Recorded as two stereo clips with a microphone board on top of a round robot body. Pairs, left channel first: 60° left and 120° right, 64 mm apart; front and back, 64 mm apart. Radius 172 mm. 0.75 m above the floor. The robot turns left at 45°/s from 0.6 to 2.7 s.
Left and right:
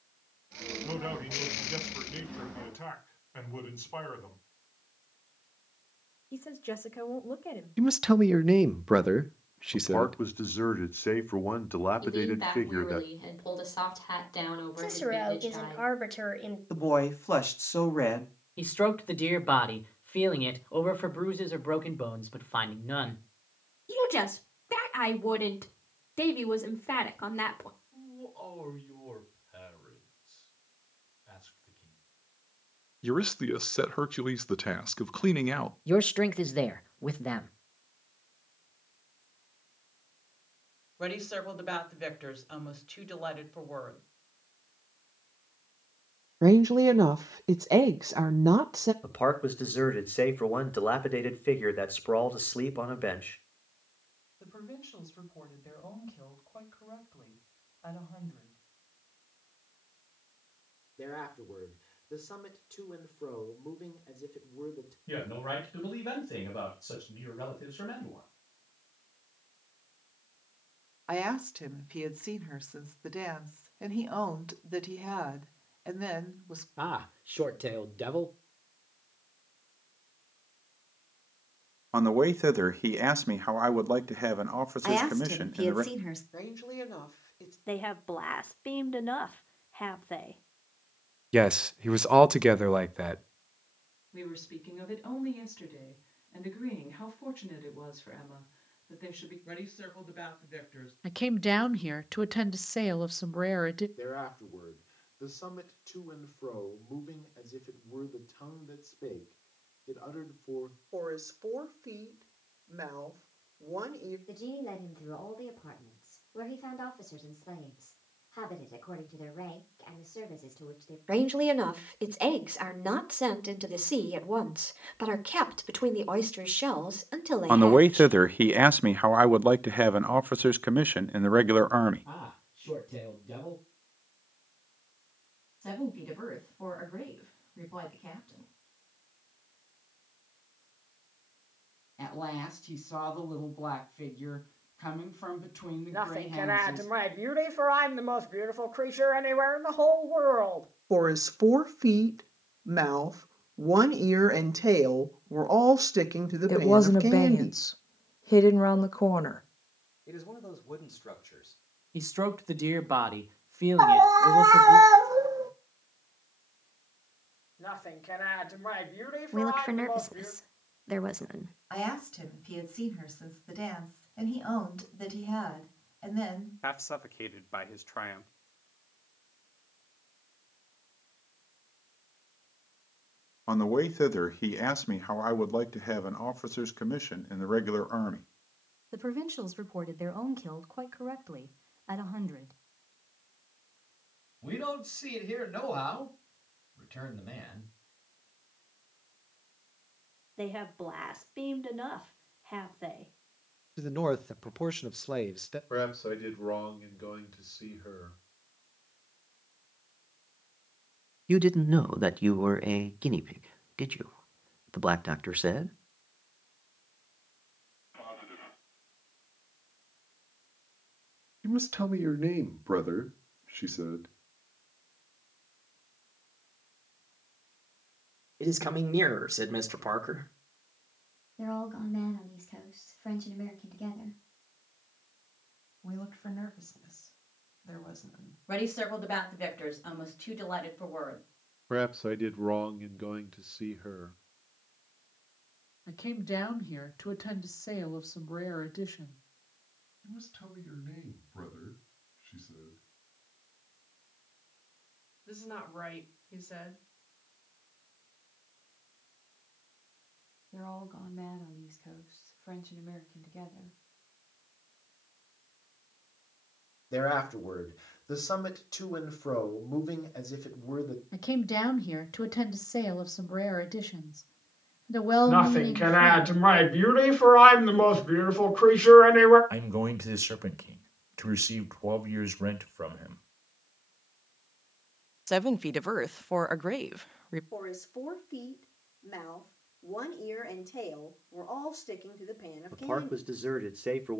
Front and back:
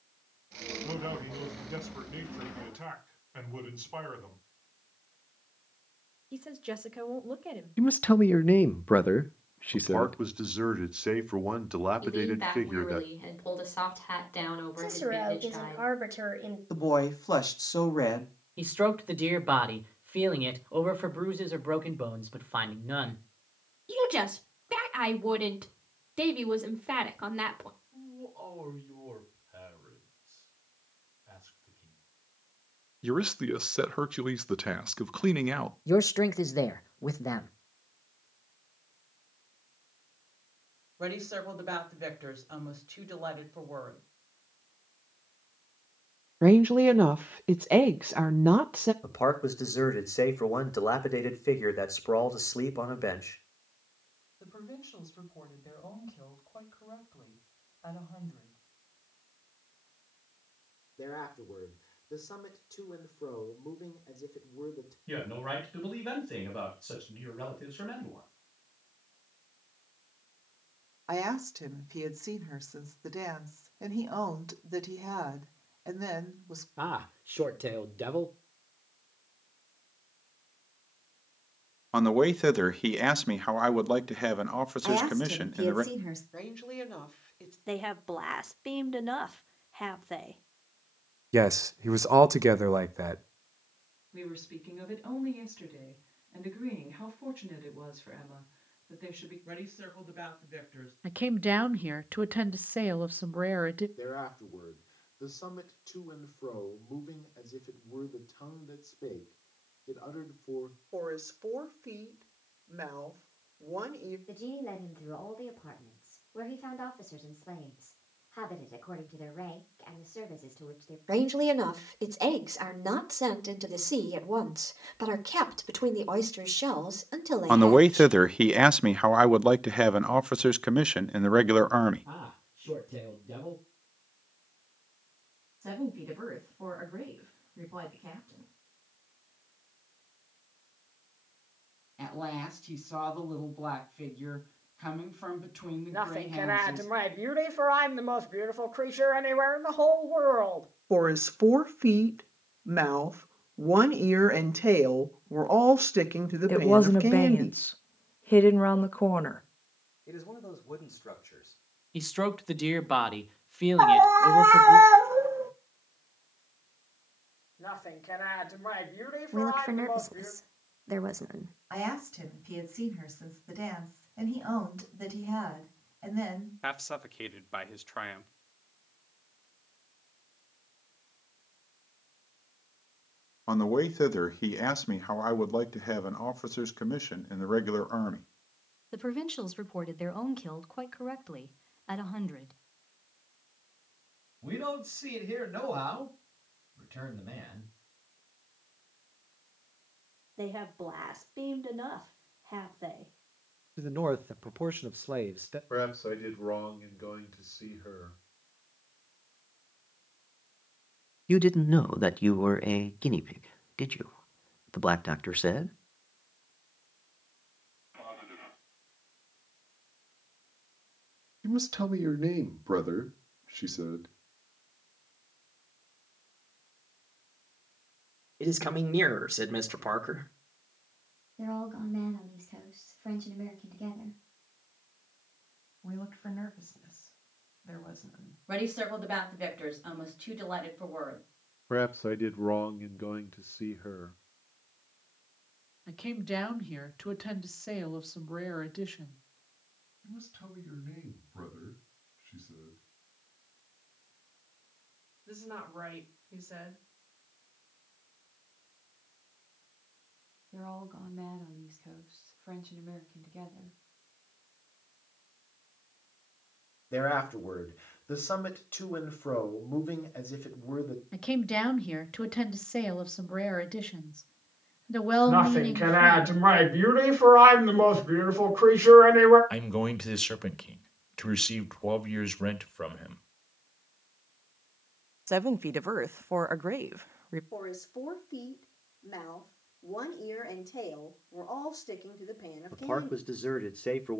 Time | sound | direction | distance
0.8 | a man speaking | 165° right | 3.5 m
6.3 | a woman speaking | 110° left | 1.6 m
7.8 | a man speaking | 45° right | 0.7 m
9.7 | a man speaking | 110° left | 1.2 m
12.0 | a woman speaking | 60° left | 4.5 m
14.8 | a woman speaking | 145° left | 2.5 m
16.7 | a man speaking | 10° left | 1.5 m
18.6 | a man speaking | 120° left | 2.0 m
23.9 | a woman speaking | 110° left | 2.5 m
27.9 | a man speaking | 130° left | 5 m
33.0 | a man speaking | 120° left | 0.7 m
35.9 | a man speaking | 10° right | 0.9 m
41.0 | a woman speaking | 145° left | 3.5 m
46.4 | a woman speaking | 115° right | 0.6 m
49.0 | a man speaking | 5° left | 1.7 m
54.4 | a woman speaking | 25° left | 3.5 m
61.0 | a man speaking | 5° left | 2.5 m
65.1 | a man speaking | 75° left | 4.5 m
71.1 | a woman speaking | 170° left | 1.5 m
76.8 | a man speaking | 160° right | 1.2 m
81.9 | a man speaking | 95° right | 0.9 m
84.8 | a woman speaking | 155° left | 2.5 m
86.3 | a woman speaking | 75° left | 2.5 m
87.7 | a woman speaking | 100° left | 1.1 m
91.3 | a man speaking | 165° left | 0.6 m
94.1 | a woman speaking | 115° left | 8 m
99.5 | a woman speaking | 130° left | 8 m
101.0 | a woman speaking | 145° left | 0.9 m
104.0 | a man speaking | 20° left | 2.5 m
110.9 | a woman speaking | 145° right | 2 m
114.3 | a woman speaking | 65° left | 2.5 m
121.1 | a woman speaking | 175° left | 1.9 m
127.5 | a man speaking | 120° right | 0.5 m
132.1 | a man speaking | 130° left | 6 m
135.6 | a woman speaking | 130° left | 6 m
142.0 | a woman speaking | 95° left | 6.5 m
145.9 | a woman speaking | 155° right | 1.8 m
150.9 | a woman speaking | 135° right | 1.1 m
156.5 | a woman speaking | 55° left | 0.9 m
160.1 | a man speaking | 35° left | 3.5 m
161.9 | a man speaking | 90° right | 1.2 m
163.8 | a scream | 135° right | 1.2 m
167.6 | a woman speaking | 30° left | 3 m
169.3 | a woman speaking | 165° left | 0.7 m
171.7 | a woman speaking | 125° left | 7 m
176.6 | a man speaking | 85° left | 1.1 m
183.5 | a man speaking | 25° left | 0.9 m
188.9 | a woman speaking | 80° right | 1.2 m
194.4 | a man speaking | 125° left | 6.5 m
200.4 | a woman speaking | 165° left | 2 m
203.8 | a man speaking | 140° left | 0.7 m
205.7 | a man speaking | 40° left | 3.5 m
211.3 | a man speaking | 60° right | 0.6 m
217.9 | a man speaking | 110° left | 6 m
221.4 | a man speaking | 170° right | 1.6 m
228.4 | a man speaking | 145° right | 1.5 m
231.4 | a woman speaking | 115° left | 5 m
235.8 | a woman speaking | 60° left | 4.5 m
238.5 | a woman speaking | 110° left | 6 m
241.7 | a man speaking | 45° right | 0.6 m
245.9 | a woman speaking | 85° left | 1.8 m
250.0 | a man speaking | 125° left | 7 m
255.3 | a woman speaking | 130° left | 4 m
260.5 | a woman speaking | 110° left | 5 m
266.9 | a man speaking | 55° left | 2.5 m
271.1 | a woman speaking | 75° left | 1.5 m
275.3 | a woman speaking | 130° left | 5 m
279.5 | a man speaking | 80° right | 1.3 m
285.3 | a woman speaking | 150° left | 0.5 m
287.5 | a woman speaking | 20° left | 2.5 m
292.7 | a man speaking | 60° right | 1.1 m